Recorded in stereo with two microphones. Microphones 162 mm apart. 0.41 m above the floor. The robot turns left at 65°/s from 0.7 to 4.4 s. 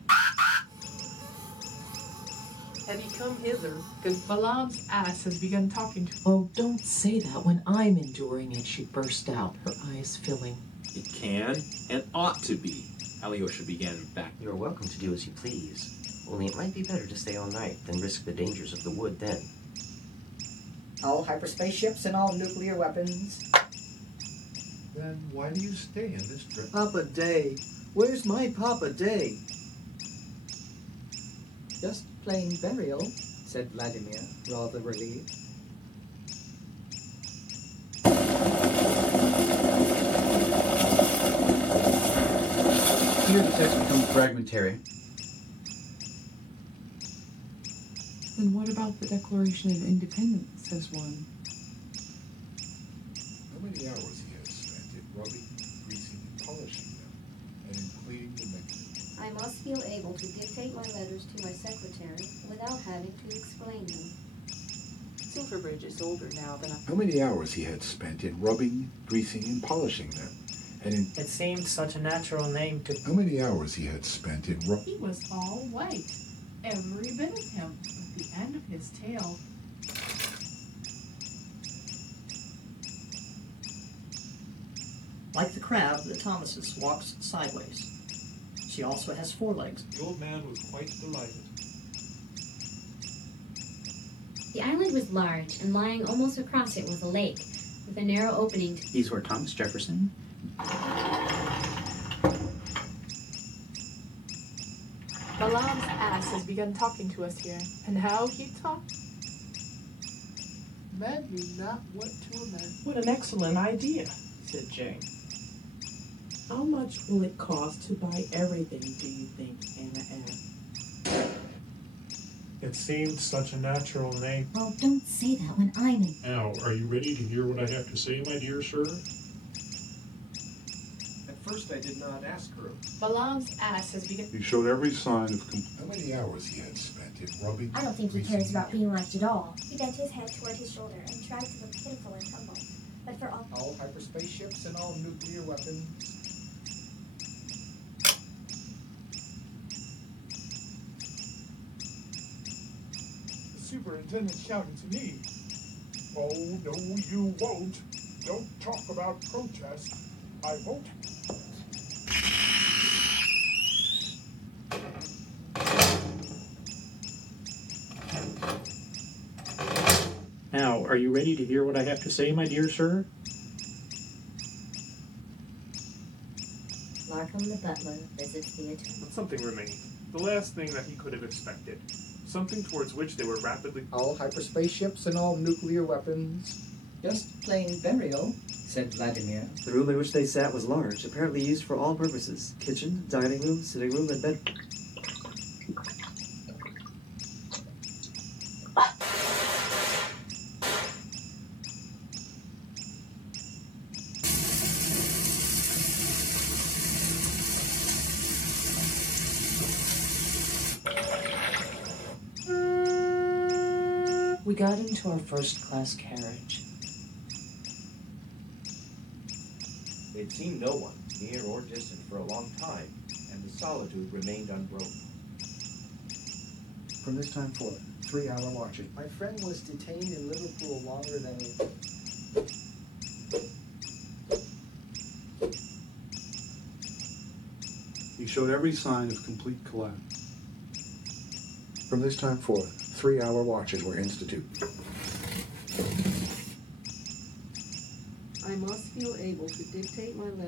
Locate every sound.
0.1 s an alarm: 30° left (ahead or behind), 1.9 m
2.9 s a woman speaking: 120° right, 1.0 m; by 4.2 s 160° left, 1.0 m
4.3 s a woman speaking: 5° left (ahead or behind), 1.6 m; by 6.2 s 10° left (ahead or behind), 1.6 m
6.2 s a woman speaking: 25° left (ahead or behind), 0.8 m
10.9 s a man speaking: 10° left (ahead or behind), 0.7 m
14.4 s a man speaking: 5° left (ahead or behind), 1.0 m
21.0 s a man speaking: 45° right (ahead or behind), 1.6 m
23.5 s a clap: 35° right (ahead or behind), 0.8 m
24.9 s a man speaking: 55° right (ahead or behind), 2.0 m
26.7 s a man speaking: 20° right (ahead or behind), 1.0 m
31.8 s a man speaking: 20° left (ahead or behind), 0.8 m
38.0 s boiling: 10° left (ahead or behind), 0.5 m
43.3 s a man speaking: 25° left (ahead or behind), 1.4 m
48.4 s a woman speaking: 15° right (ahead or behind), 0.9 m
53.5 s a man speaking: 30° right (ahead or behind), 1.5 m
59.2 s a woman speaking: 25° right (ahead or behind), 1.5 m
65.3 s a woman speaking: 20° left (ahead or behind), 1.0 m
66.9 s a man speaking: 5° left (ahead or behind), 0.9 m
71.2 s a man speaking: 20° right (ahead or behind), 1.3 m
73.0 s a man speaking: 20° left (ahead or behind), 1.0 m
74.9 s a woman speaking: 60° right (ahead or behind), 1.6 m
79.9 s a pop: 80° right, 1.7 m
85.3 s a man speaking: 45° right (ahead or behind), 1.4 m
89.9 s a man speaking: 55° right (ahead or behind), 1.8 m
94.5 s a woman speaking: 55° right (ahead or behind), 1.9 m
98.9 s a man speaking: centre (ahead or behind), 0.9 m
100.6 s a sliding door: 10° left (ahead or behind), 1.1 m
105.4 s a woman speaking: 15° right (ahead or behind), 1.1 m
110.9 s a woman speaking: 25° left (ahead or behind), 1.1 m
112.8 s a woman speaking: 55° right (ahead or behind), 1.5 m
116.5 s a woman speaking: 45° right (ahead or behind), 1.5 m
121.0 s a gunshot: 65° right (ahead or behind), 1.0 m
122.6 s a man speaking: 50° right (ahead or behind), 1.8 m
124.5 s a woman speaking: 50° right (ahead or behind), 2.5 m
126.2 s a man speaking: 45° right (ahead or behind), 2 m
131.3 s a man speaking: 45° right (ahead or behind), 1.9 m
133.0 s a woman speaking: 50° right (ahead or behind), 2 m
134.3 s a man speaking: 10° left (ahead or behind), 1.0 m
135.8 s a man speaking: 50° right (ahead or behind), 2 m
137.7 s a woman speaking: 20° left (ahead or behind), 1.6 m
139.7 s a woman speaking: 50° right (ahead or behind), 1.9 m
143.5 s a man speaking: 60° right (ahead or behind), 1.9 m
148.0 s a camera shutter: 50° right (ahead or behind), 0.5 m
153.5 s a woman speaking: 40° right (ahead or behind), 1.3 m
159.9 s writing: 10° right (ahead or behind), 1.3 m
164.7 s a rattle: centre (ahead or behind), 0.8 m
170.5 s a man speaking: 15° left (ahead or behind), 0.8 m
177.1 s a woman speaking: 50° right (ahead or behind), 1.5 m
179.0 s a man speaking: 20° right (ahead or behind), 0.9 m
183.9 s a man speaking: 30° left (ahead or behind), 0.8 m
187.0 s a man speaking: 50° right (ahead or behind), 1.7 m
189.7 s a man speaking: 15° left (ahead or behind), 0.9 m
194.5 s a gasp: 30° left (ahead or behind), 0.7 m
199.0 s a gunshot: 35° right (ahead or behind), 1.1 m
204.2 s frying: 70° right (ahead or behind), 1.8 m
210.8 s a splash: 45° left (ahead or behind), 0.6 m
212.5 s a flute: 30° left (ahead or behind), 0.7 m
214.4 s a woman speaking: 55° right (ahead or behind), 1.6 m
220.1 s a man speaking: 45° right (ahead or behind), 1.4 m
227.0 s a man speaking: 30° right (ahead or behind), 1.2 m
229.0 s a man speaking: 20° left (ahead or behind), 1.2 m
231.6 s a whoosh: 40° right (ahead or behind), 1.1 m
238.2 s a man speaking: 20° right (ahead or behind), 1.3 m
241.9 s a man speaking: 30° right (ahead or behind), 0.9 m
244.5 s footsteps: 70° right (ahead or behind), 1.5 m; by 246.5 s 50° right (ahead or behind), 1.2 m
248.4 s a woman speaking: 20° right (ahead or behind), 1.4 m